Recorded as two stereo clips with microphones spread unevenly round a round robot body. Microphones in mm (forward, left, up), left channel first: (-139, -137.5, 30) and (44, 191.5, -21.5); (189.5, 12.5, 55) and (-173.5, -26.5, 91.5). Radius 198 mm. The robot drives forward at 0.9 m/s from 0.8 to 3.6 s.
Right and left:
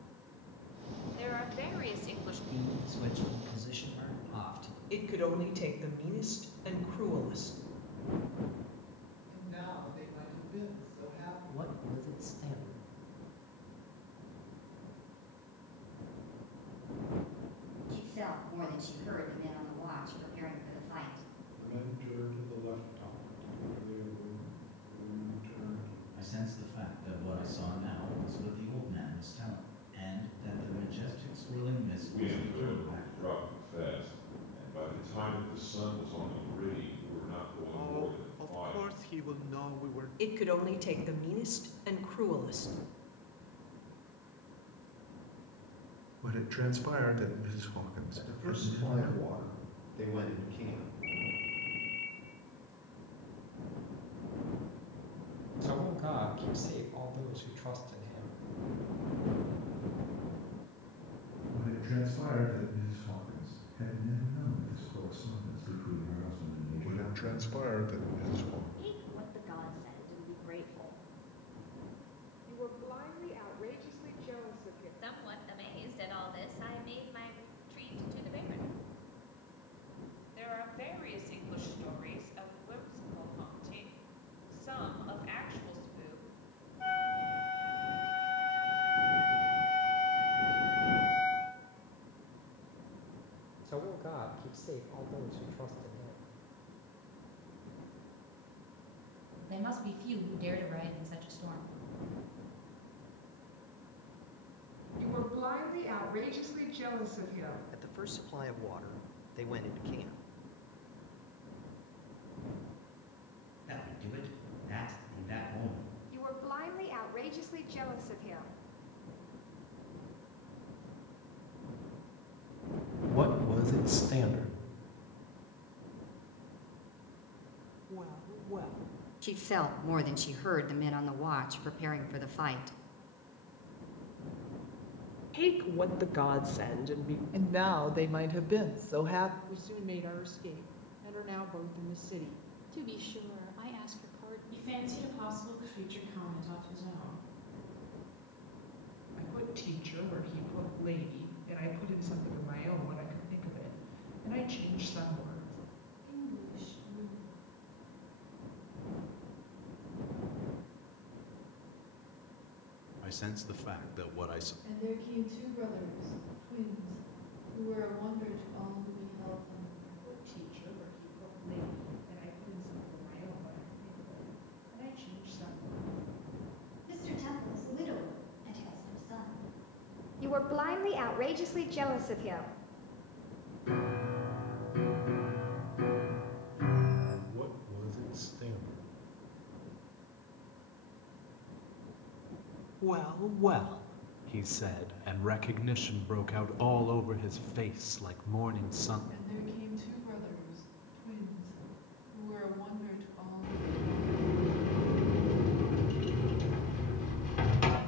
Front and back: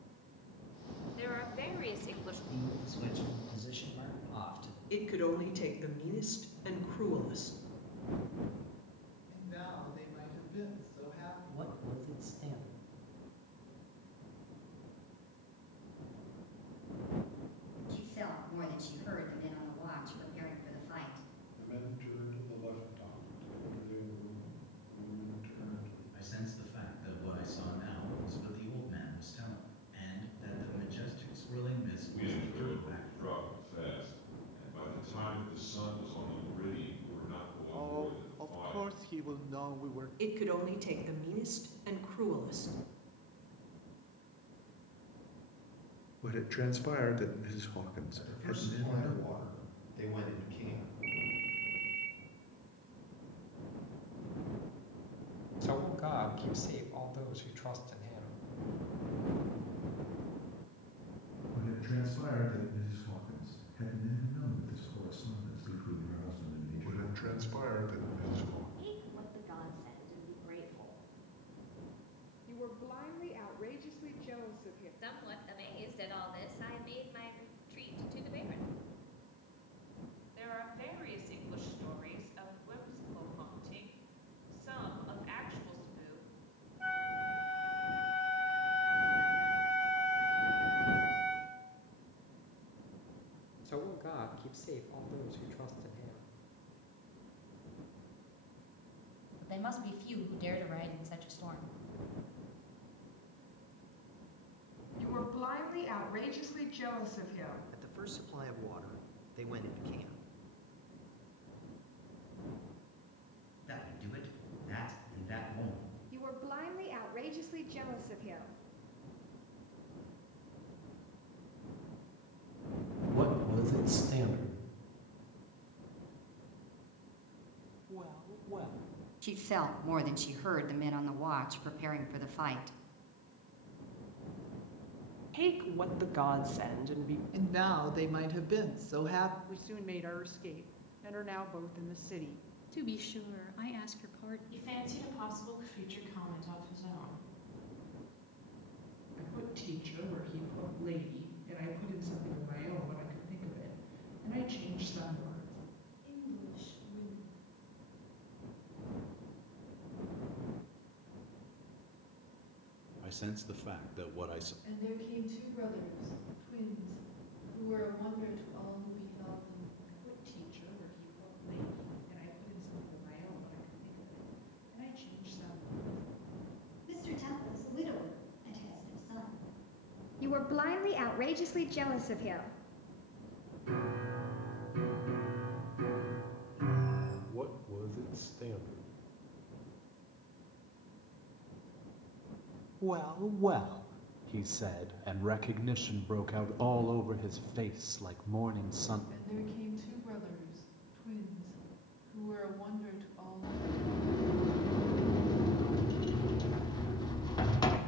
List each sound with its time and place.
1.2 s a woman speaking: 40° right, 1.7 m; by 2.4 s 90° right, 1.2 m
2.5 s a man speaking: 50° right, 3 m; by 4.8 s 65° right, 2.5 m
4.9 s a woman speaking: 40° right, 2 m
9.3 s a woman speaking: 5° right, 7 m
11.5 s a man speaking: 150° right, 3.5 m
17.9 s a woman speaking: 5° right, 7.5 m
21.6 s a man speaking: 5° right, 8 m
26.1 s a man speaking: 10° left, 9.5 m
32.0 s a man speaking: 25° right, 7 m
37.7 s a man speaking: 100° right, 0.8 m
40.2 s a woman speaking: 135° right, 1.5 m
46.2 s a man speaking: 50° left, 1.4 m
48.1 s a man speaking: 25° right, 8.5 m
51.0 s a ringtone: 160° left, 1.0 m
55.6 s a man speaking: 10° right, 2.5 m
61.5 s a man speaking: 40° right, 5.5 m
66.8 s a man speaking: 175° left, 2.5 m
68.8 s a woman speaking: 140° right, 1.7 m
72.5 s a woman speaking: 45° right, 1.1 m
75.0 s a woman speaking: 55° right, 1.9 m
80.4 s a woman speaking: 170° left, 3 m
86.8 s a flute: 85° right, 2.5 m
93.7 s a man speaking: 35° right, 1.0 m
99.4 s a woman speaking: 5° right, 2.5 m
105.0 s a woman speaking: 35° left, 3 m
107.7 s a man speaking: 130° right, 1.3 m
113.7 s a man speaking: 50° right, 6.5 m
116.1 s a woman speaking: 115° right, 1.3 m
123.1 s a man speaking: 140° right, 3 m
127.9 s a man speaking: 115° left, 1.0 m
129.2 s a woman speaking: 170° right, 0.9 m
135.3 s a woman speaking: straight behind, 1.2 m
137.3 s a woman speaking: 140° left, 1.1 m
139.5 s a woman speaking: 95° left, 0.9 m
142.7 s a woman speaking: 10° left, 1.0 m
144.5 s a woman speaking: 20° right, 5 m
149.2 s a woman speaking: 110° right, 5 m
156.0 s a woman speaking: 10° left, 6.5 m
163.0 s a man speaking: 100° right, 1.0 m
164.6 s a woman speaking: 5° right, 8.5 m
169.9 s a woman speaking: 25° right, 6 m
176.9 s a woman speaking: 45° right, 4.5 m
180.2 s a woman speaking: 15° right, 1.0 m
183.7 s a piano: 145° right, 3.5 m
187.3 s a man speaking: 100° left, 1.5 m
192.8 s a man speaking: 95° right, 0.8 m
199.1 s a woman speaking: 80° right, 3.5 m
203.4 s a sliding door: 50° right, 1.2 m